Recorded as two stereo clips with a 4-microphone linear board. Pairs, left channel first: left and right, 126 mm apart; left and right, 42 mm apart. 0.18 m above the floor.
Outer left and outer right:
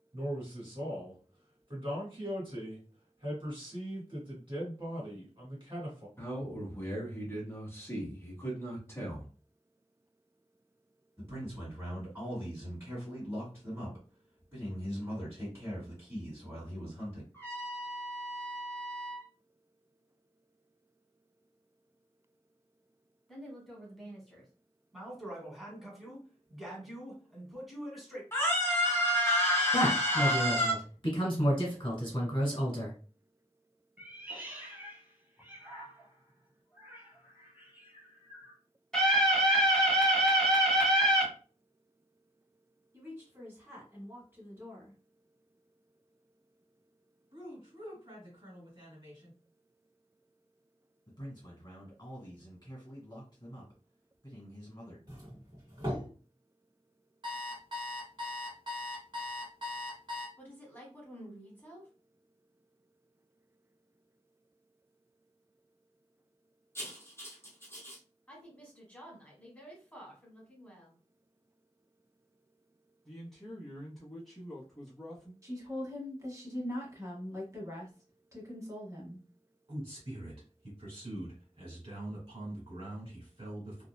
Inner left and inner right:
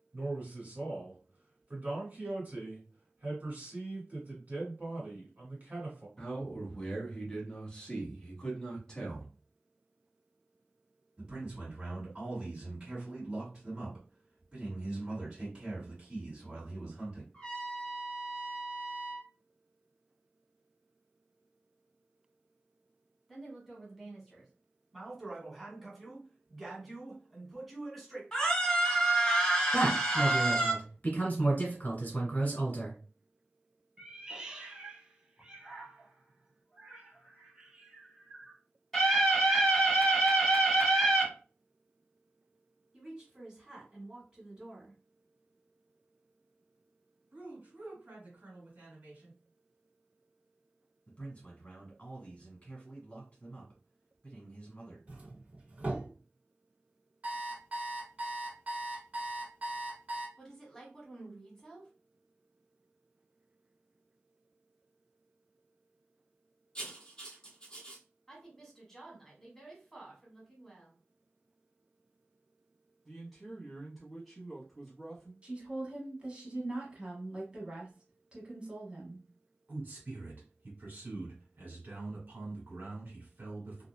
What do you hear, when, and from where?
0.1 s a man speaking: 45° right (ahead or behind), 1.7 m
6.2 s a man speaking: 20° left (ahead or behind), 1.0 m
11.2 s a man speaking: 20° right (ahead or behind), 1.8 m
17.3 s a trumpet: 20° left (ahead or behind), 1.3 m
23.3 s a woman speaking: centre (ahead or behind), 1.2 m
24.9 s a woman speaking: centre (ahead or behind), 1.4 m
28.3 s a scream: 20° left (ahead or behind), 1.0 m
29.7 s a man speaking: 40° left (ahead or behind), 1.4 m
34.0 s a cat meowing: 15° right (ahead or behind), 0.7 m
38.9 s a scream: 5° left (ahead or behind), 1.5 m
42.9 s a woman speaking: 20° right (ahead or behind), 1.6 m
47.3 s a woman speaking: 45° right (ahead or behind), 1.7 m
51.1 s a man speaking: 35° left (ahead or behind), 1.6 m
55.1 s a doorbell: 35° right (ahead or behind), 1.7 m
57.2 s an alarm clock: 40° right (ahead or behind), 0.7 m
60.4 s a woman speaking: 15° left (ahead or behind), 1.0 m
66.8 s writing: 20° left (ahead or behind), 0.9 m
68.3 s a woman speaking: 10° left (ahead or behind), 1.0 m
73.0 s a man speaking: centre (ahead or behind), 1.0 m
75.4 s a woman speaking: 25° right (ahead or behind), 1.0 m
79.7 s a man speaking: 50° right (ahead or behind), 1.6 m